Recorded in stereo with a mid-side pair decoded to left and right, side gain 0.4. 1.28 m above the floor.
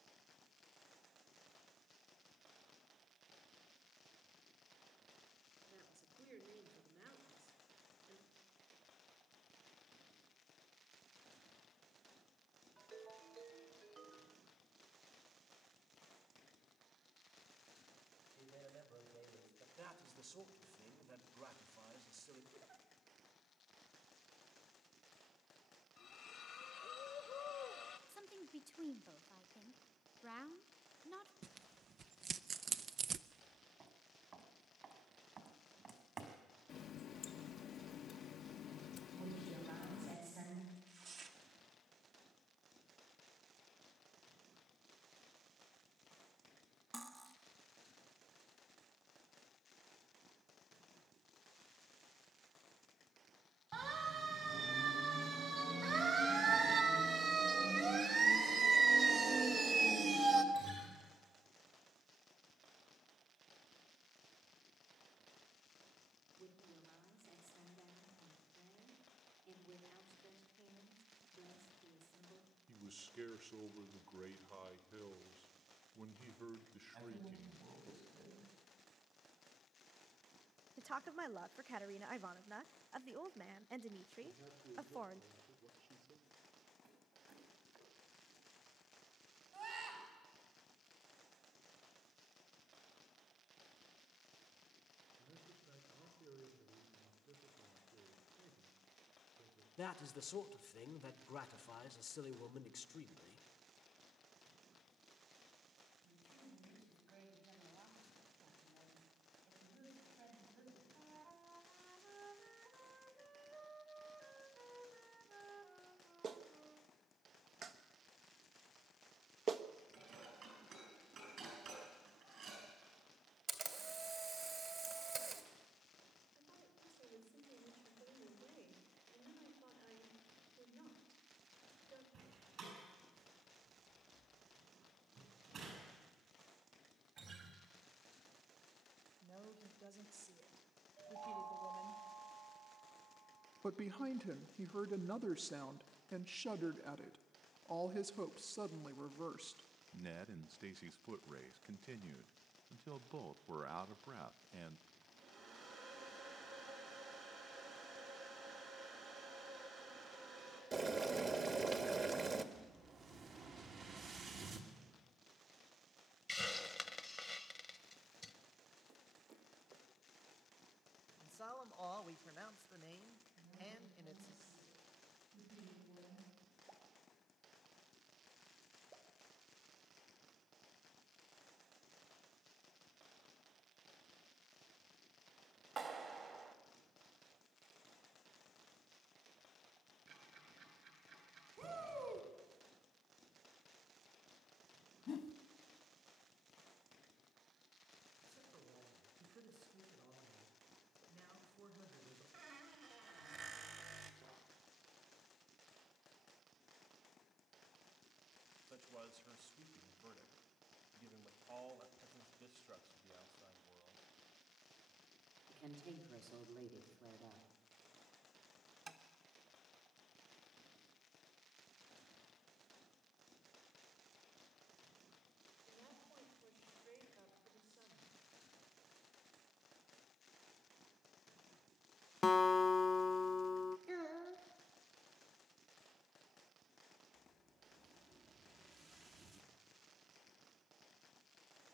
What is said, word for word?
That was a queer name for the mountains. And but that is the sort of thing that gratifies a silly... Something between both, I think. Brown, not... He was scarce over the great high hills when he heard the shrieking. To talk of my love for Katerina Ivanovna, of the old man and Dmitri, of foreign... That is the sort of thing that gratifies a silly woman extremely. No, he doesn't see it, repeated the woman. But behind him he heard another sound and shuddered at it. All his hopes suddenly reversed. Ned and Stacy's foot race continued until both were out of breath and... solemn awe, we pronounce the name, and in its... Such was her sweeping verdict, given with all a peasant's distrust of the outside world. The cantankerous old lady flared up. And that point was straight up for the sun.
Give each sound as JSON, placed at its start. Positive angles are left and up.
{"t": 5.7, "sound": "a woman speaking", "azimuth_deg": -55, "distance_m": 4.0}
{"t": 12.8, "sound": "a ringtone", "azimuth_deg": -60, "distance_m": 2.5}
{"t": 18.4, "sound": "a man speaking", "azimuth_deg": -65, "distance_m": 5.5}
{"t": 19.8, "sound": "a man speaking", "azimuth_deg": -55, "distance_m": 2.5}
{"t": 22.5, "sound": "a giggle", "azimuth_deg": -60, "distance_m": 1.8}
{"t": 26.0, "sound": "a splash", "azimuth_deg": 65, "distance_m": 1.3}
{"t": 28.1, "sound": "a woman speaking", "azimuth_deg": -5, "distance_m": 0.7}
{"t": 31.4, "sound": "tearing paper", "azimuth_deg": -55, "distance_m": 0.6}
{"t": 33.8, "sound": "footsteps", "azimuth_deg": -60, "distance_m": 4.0}
{"t": 36.7, "sound": "a running tap", "azimuth_deg": 70, "distance_m": 0.8}
{"t": 39.1, "sound": "a woman speaking", "azimuth_deg": -65, "distance_m": 5.0}
{"t": 40.7, "sound": "tearing paper", "azimuth_deg": -60, "distance_m": 1.8}
{"t": 46.9, "sound": "cutlery clinking", "azimuth_deg": -20, "distance_m": 1.4}
{"t": 53.7, "sound": "a siren", "azimuth_deg": -60, "distance_m": 4.0}
{"t": 55.8, "sound": "a siren", "azimuth_deg": -50, "distance_m": 2.0}
{"t": 60.5, "sound": "a guitar", "azimuth_deg": -70, "distance_m": 6.0}
{"t": 66.3, "sound": "a woman speaking", "azimuth_deg": -65, "distance_m": 3.0}
{"t": 72.7, "sound": "a man speaking", "azimuth_deg": -35, "distance_m": 1.5}
{"t": 76.9, "sound": "a woman speaking", "azimuth_deg": -65, "distance_m": 7.0}
{"t": 80.8, "sound": "a woman speaking", "azimuth_deg": -35, "distance_m": 0.6}
{"t": 84.2, "sound": "a man speaking", "azimuth_deg": -55, "distance_m": 4.5}
{"t": 86.8, "sound": "footsteps", "azimuth_deg": -65, "distance_m": 7.0}
{"t": 89.5, "sound": "a scream", "azimuth_deg": -65, "distance_m": 6.5}
{"t": 95.2, "sound": "a man speaking", "azimuth_deg": -55, "distance_m": 4.5}
{"t": 99.8, "sound": "a man speaking", "azimuth_deg": 65, "distance_m": 1.1}
{"t": 106.0, "sound": "a woman speaking", "azimuth_deg": -70, "distance_m": 9.5}
{"t": 111.0, "sound": "a flute", "azimuth_deg": -35, "distance_m": 1.7}
{"t": 116.2, "sound": "a clap", "azimuth_deg": -60, "distance_m": 1.2}
{"t": 119.9, "sound": "dishes clattering", "azimuth_deg": -60, "distance_m": 7.0}
{"t": 123.5, "sound": "a camera shutter", "azimuth_deg": -50, "distance_m": 2.5}
{"t": 126.3, "sound": "a woman speaking", "azimuth_deg": -70, "distance_m": 5.5}
{"t": 132.1, "sound": "a door slam", "azimuth_deg": -70, "distance_m": 9.0}
{"t": 137.2, "sound": "a guitar", "azimuth_deg": -60, "distance_m": 4.0}
{"t": 139.2, "sound": "a woman speaking", "azimuth_deg": -50, "distance_m": 2.5}
{"t": 141.0, "sound": "a chime", "azimuth_deg": -60, "distance_m": 4.0}
{"t": 143.6, "sound": "a woman speaking", "azimuth_deg": -20, "distance_m": 0.8}
{"t": 149.9, "sound": "a man speaking", "azimuth_deg": -45, "distance_m": 0.6}
{"t": 154.9, "sound": "a hair dryer", "azimuth_deg": -65, "distance_m": 6.5}
{"t": 160.7, "sound": "boiling", "azimuth_deg": -45, "distance_m": 1.8}
{"t": 162.5, "sound": "an explosion", "azimuth_deg": -65, "distance_m": 2.5}
{"t": 166.3, "sound": "a hiss", "azimuth_deg": 15, "distance_m": 1.0}
{"t": 168.9, "sound": "footsteps", "azimuth_deg": -60, "distance_m": 7.0}
{"t": 171.2, "sound": "a man speaking", "azimuth_deg": 0, "distance_m": 1.1}
{"t": 173.4, "sound": "a woman speaking", "azimuth_deg": -65, "distance_m": 10.0}
{"t": 176.7, "sound": "a pop", "azimuth_deg": -60, "distance_m": 2.5}
{"t": 185.8, "sound": "a clap", "azimuth_deg": -55, "distance_m": 2.5}
{"t": 190.1, "sound": "ticking", "azimuth_deg": -60, "distance_m": 6.0}
{"t": 191.6, "sound": "a shout", "azimuth_deg": -60, "distance_m": 5.0}
{"t": 195.1, "sound": "a whoosh", "azimuth_deg": 60, "distance_m": 1.3}
{"t": 198.2, "sound": "a man speaking", "azimuth_deg": -60, "distance_m": 5.0}
{"t": 202.3, "sound": "a squeak", "azimuth_deg": -70, "distance_m": 2.5}
{"t": 204.2, "sound": "a thud", "azimuth_deg": -65, "distance_m": 9.5}
{"t": 208.7, "sound": "a man speaking", "azimuth_deg": -45, "distance_m": 1.9}
{"t": 215.5, "sound": "a woman speaking", "azimuth_deg": -60, "distance_m": 2.0}
{"t": 218.9, "sound": "tapping", "azimuth_deg": -45, "distance_m": 1.6}
{"t": 225.7, "sound": "a woman speaking", "azimuth_deg": -70, "distance_m": 5.0}
{"t": 232.2, "sound": "a guitar", "azimuth_deg": 30, "distance_m": 0.6}
{"t": 233.9, "sound": "a child speaking", "azimuth_deg": -15, "distance_m": 1.0}
{"t": 237.1, "sound": "an explosion", "azimuth_deg": -55, "distance_m": 1.7}